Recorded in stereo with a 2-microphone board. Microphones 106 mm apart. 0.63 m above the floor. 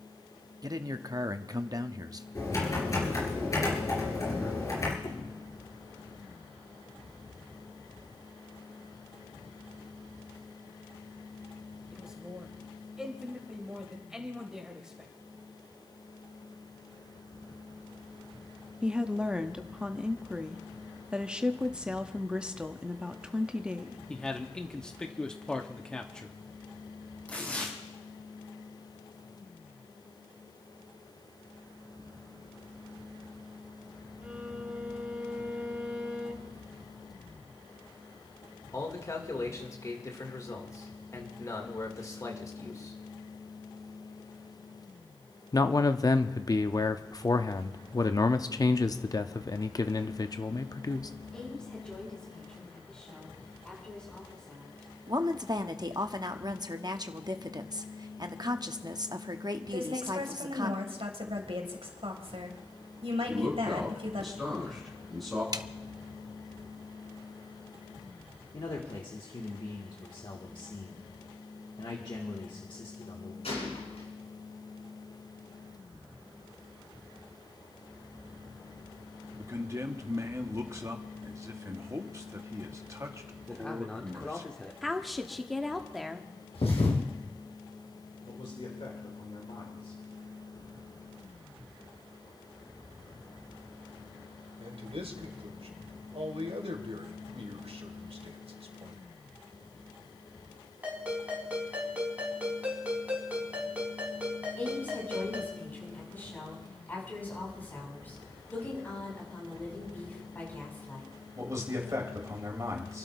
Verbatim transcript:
Get in your car and come down here. It was more, infinitely more than anyone there had expected. He had learned upon inquiry that a ship would sail from Bristol in about twenty days. He had an inconspicuous part in the capture. All the calculations gave different results, and none were of the slightest use. Not one of them could be aware beforehand what enormous changes the death of any given individual may produce. Ames had joined his patron at the show after his office hours. Woman's vanity often outruns her natural diffidence, and the consciousness of her great beauty this stifles the confidence. Stops at rugby at six o'clock, sir. You might need that if you'd like. Astonished and soft. In other places, human beings were seldom seen, and I generally subsisted on the water. The condemned man looks up as if in hopes that he has touched mercy. How should she get out there? What was the effect upon their minds? And to this conclusion, all the other very mere circumstances point. Ames had joined his patron at the show after his office hours, looking on upon the living beef by gaslight. What was the effect upon their minds?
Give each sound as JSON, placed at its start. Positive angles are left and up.
{"t": 0.6, "sound": "a man speaking", "side_deg": -35, "distance_m": 0.7}
{"t": 2.4, "sound": "typing on a keyboard", "side_deg": 30, "distance_m": 4.5}
{"t": 5.0, "sound": "a squeak", "side_deg": 50, "distance_m": 5.0}
{"t": 11.9, "sound": "a man speaking", "side_deg": -5, "distance_m": 2.5}
{"t": 18.8, "sound": "a woman speaking", "side_deg": -10, "distance_m": 0.8}
{"t": 24.1, "sound": "a man speaking", "side_deg": 10, "distance_m": 1.0}
{"t": 27.3, "sound": "tearing paper", "side_deg": 15, "distance_m": 4.0}
{"t": 34.2, "sound": "a violin", "side_deg": -15, "distance_m": 1.5}
{"t": 38.7, "sound": "a man speaking", "side_deg": 35, "distance_m": 2.5}
{"t": 45.5, "sound": "a man speaking", "side_deg": 40, "distance_m": 0.7}
{"t": 51.3, "sound": "a woman speaking", "side_deg": 10, "distance_m": 6.0}
{"t": 55.1, "sound": "a woman speaking", "side_deg": -40, "distance_m": 0.8}
{"t": 59.7, "sound": "a woman speaking", "side_deg": -65, "distance_m": 2.5}
{"t": 63.3, "sound": "a man speaking", "side_deg": 0, "distance_m": 7.0}
{"t": 65.5, "sound": "a snare drum", "side_deg": -40, "distance_m": 0.5}
{"t": 68.5, "sound": "a man speaking", "side_deg": 55, "distance_m": 1.8}
{"t": 73.4, "sound": "a gunshot", "side_deg": 80, "distance_m": 6.5}
{"t": 79.4, "sound": "a man speaking", "side_deg": -30, "distance_m": 1.3}
{"t": 83.5, "sound": "a man speaking", "side_deg": 10, "distance_m": 1.2}
{"t": 84.8, "sound": "a woman speaking", "side_deg": 0, "distance_m": 1.1}
{"t": 86.5, "sound": "a thud", "side_deg": 70, "distance_m": 3.0}
{"t": 88.2, "sound": "a man speaking", "side_deg": 60, "distance_m": 2.5}
{"t": 94.6, "sound": "a man speaking", "side_deg": -70, "distance_m": 2.0}
{"t": 100.8, "sound": "a ringtone", "side_deg": -15, "distance_m": 4.0}
{"t": 104.6, "sound": "a woman speaking", "side_deg": 20, "distance_m": 6.0}
{"t": 111.3, "sound": "a man speaking", "side_deg": -30, "distance_m": 3.0}